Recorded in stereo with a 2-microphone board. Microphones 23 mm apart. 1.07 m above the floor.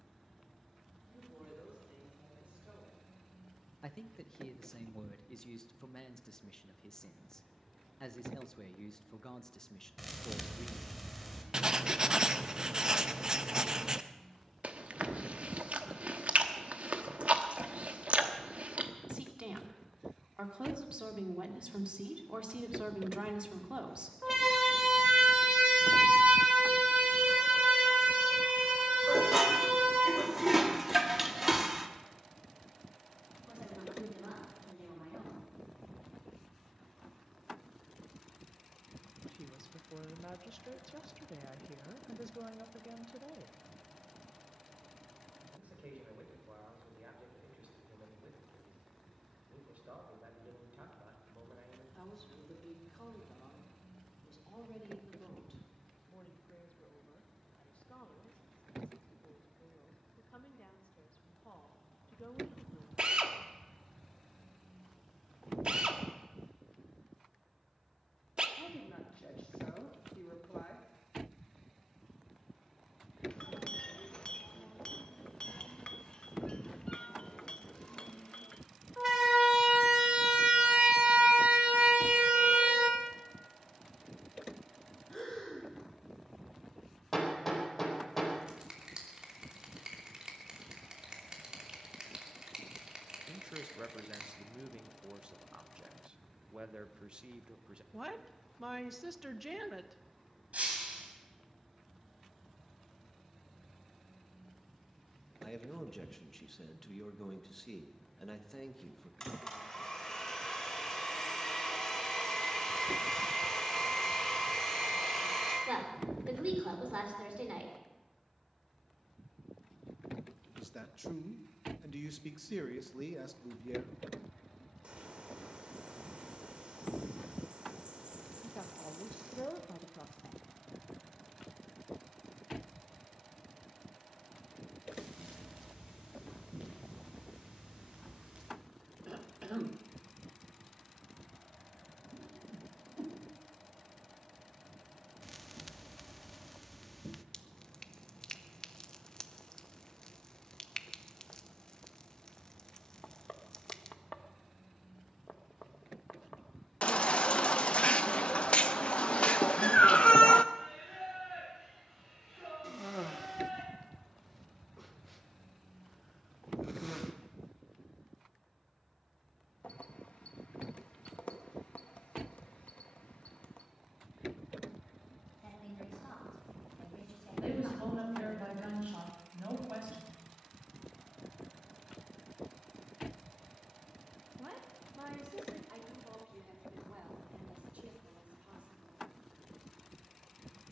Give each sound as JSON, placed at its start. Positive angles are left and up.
{"t": 1.1, "sound": "a woman speaking", "side_deg": -60, "distance_m": 9.5}
{"t": 3.8, "sound": "a man speaking", "side_deg": 25, "distance_m": 0.9}
{"t": 10.0, "sound": "a thud", "side_deg": 0, "distance_m": 2.5}
{"t": 11.5, "sound": "writing", "side_deg": -30, "distance_m": 0.6}
{"t": 14.6, "sound": "chewing", "side_deg": -75, "distance_m": 1.0}
{"t": 19.1, "sound": "a woman speaking", "side_deg": -50, "distance_m": 2.0}
{"t": 24.2, "sound": "a siren", "side_deg": -15, "distance_m": 3.5}
{"t": 29.1, "sound": "dishes clattering", "side_deg": -15, "distance_m": 1.3}
{"t": 33.5, "sound": "a woman speaking", "side_deg": -65, "distance_m": 8.5}
{"t": 39.2, "sound": "a woman speaking", "side_deg": -15, "distance_m": 0.7}
{"t": 45.5, "sound": "a man speaking", "side_deg": -85, "distance_m": 4.0}
{"t": 52.0, "sound": "a woman speaking", "side_deg": 5, "distance_m": 3.5}
{"t": 56.1, "sound": "a woman speaking", "side_deg": 70, "distance_m": 1.6}
{"t": 63.0, "sound": "a drill", "side_deg": -45, "distance_m": 1.3}
{"t": 68.6, "sound": "a woman speaking", "side_deg": 55, "distance_m": 1.8}
{"t": 73.3, "sound": "a clink", "side_deg": 40, "distance_m": 0.7}
{"t": 79.0, "sound": "a siren", "side_deg": -25, "distance_m": 2.0}
{"t": 85.1, "sound": "breathing", "side_deg": 20, "distance_m": 8.5}
{"t": 87.1, "sound": "hammering", "side_deg": 5, "distance_m": 4.5}
{"t": 88.5, "sound": "a finger snap", "side_deg": -35, "distance_m": 3.0}
{"t": 93.3, "sound": "a man speaking", "side_deg": -40, "distance_m": 0.9}
{"t": 97.9, "sound": "a woman speaking", "side_deg": -5, "distance_m": 0.9}
{"t": 100.5, "sound": "breaking glass", "side_deg": -80, "distance_m": 5.0}
{"t": 105.4, "sound": "a man speaking", "side_deg": 10, "distance_m": 1.4}
{"t": 109.2, "sound": "a blender", "side_deg": 25, "distance_m": 6.5}
{"t": 115.7, "sound": "a woman speaking", "side_deg": -70, "distance_m": 3.5}
{"t": 120.6, "sound": "a man speaking", "side_deg": -5, "distance_m": 0.9}
{"t": 124.8, "sound": "a bird", "side_deg": -50, "distance_m": 2.0}
{"t": 128.4, "sound": "a woman speaking", "side_deg": 60, "distance_m": 0.9}
{"t": 134.9, "sound": "a thud", "side_deg": -45, "distance_m": 7.5}
{"t": 139.1, "sound": "a cough", "side_deg": -35, "distance_m": 0.6}
{"t": 142.1, "sound": "a whoosh", "side_deg": -55, "distance_m": 1.7}
{"t": 145.2, "sound": "a thud", "side_deg": 5, "distance_m": 0.6}
{"t": 147.3, "sound": "dripping", "side_deg": 30, "distance_m": 0.7}
{"t": 153.0, "sound": "knocking", "side_deg": 55, "distance_m": 0.9}
{"t": 156.8, "sound": "a baby crying", "side_deg": 55, "distance_m": 0.5}
{"t": 160.5, "sound": "singing", "side_deg": -10, "distance_m": 7.5}
{"t": 162.6, "sound": "a cough", "side_deg": 5, "distance_m": 1.0}
{"t": 169.6, "sound": "keys jangling", "side_deg": 80, "distance_m": 1.0}
{"t": 175.4, "sound": "a woman speaking", "side_deg": 25, "distance_m": 6.0}
{"t": 177.4, "sound": "a woman speaking", "side_deg": -65, "distance_m": 6.0}
{"t": 184.4, "sound": "a woman speaking", "side_deg": -55, "distance_m": 1.2}
{"t": 185.7, "sound": "a woman speaking", "side_deg": -80, "distance_m": 3.0}